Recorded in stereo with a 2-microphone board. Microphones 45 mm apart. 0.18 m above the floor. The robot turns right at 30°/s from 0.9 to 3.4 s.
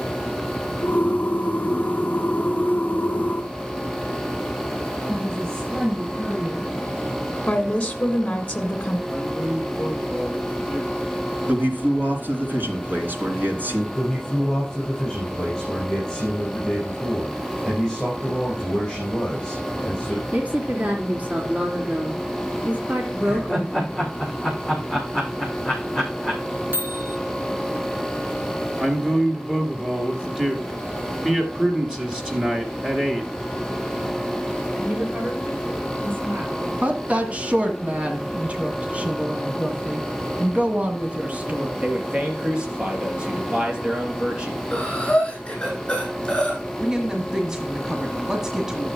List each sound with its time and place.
5.1 s a woman speaking: 20° left (ahead or behind), 3.5 m
7.5 s a woman speaking: 25° left (ahead or behind), 1.5 m
9.1 s a man speaking: 20° right (ahead or behind), 5 m
11.5 s a man speaking: 50° right (ahead or behind), 2.5 m
13.9 s a man speaking: 10° left (ahead or behind), 5.5 m
20.3 s a woman speaking: 40° right (ahead or behind), 2.5 m
23.2 s laughter: centre (ahead or behind), 8.5 m
26.7 s a microwave: 50° right (ahead or behind), 1.3 m
28.8 s a man speaking: 25° right (ahead or behind), 2 m
34.7 s a woman speaking: 55° right (ahead or behind), 3.5 m
36.8 s a woman speaking: 30° right (ahead or behind), 1.5 m
41.8 s a man speaking: 20° right (ahead or behind), 3 m
44.7 s breathing: 25° left (ahead or behind), 5 m
46.8 s a woman speaking: 15° right (ahead or behind), 1.5 m